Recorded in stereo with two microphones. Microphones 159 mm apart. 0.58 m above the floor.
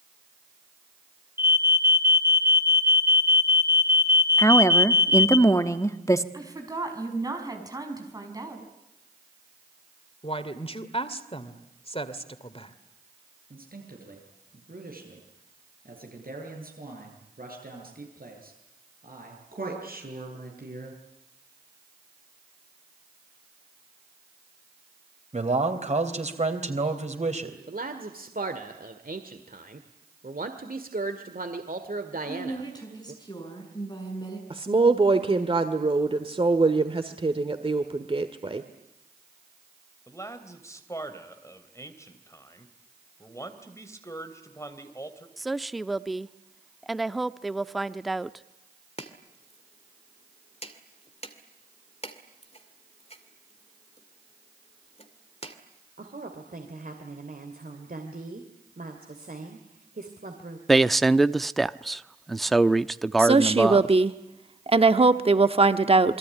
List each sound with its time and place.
1.4 s an alarm: 30° left (ahead or behind), 1.7 m
4.4 s a woman speaking: 20° left (ahead or behind), 1.2 m
6.3 s a woman speaking: 25° right (ahead or behind), 5 m
10.2 s a woman speaking: 35° left (ahead or behind), 2 m
13.5 s a man speaking: 70° right (ahead or behind), 9 m
19.5 s a woman speaking: 70° right (ahead or behind), 7.5 m
25.3 s a man speaking: 50° right (ahead or behind), 3 m
27.7 s a man speaking: 65° right (ahead or behind), 1.9 m
32.1 s a woman speaking: 25° left (ahead or behind), 8 m
34.5 s a woman speaking: 35° right (ahead or behind), 1.5 m
40.1 s a man speaking: 20° left (ahead or behind), 3 m
45.4 s a woman speaking: centre (ahead or behind), 0.7 m
49.0 s chopping: 40° left (ahead or behind), 2 m
56.0 s a woman speaking: 65° right (ahead or behind), 3 m
60.7 s a man speaking: centre (ahead or behind), 0.6 m
63.2 s a woman speaking: 40° right (ahead or behind), 1.1 m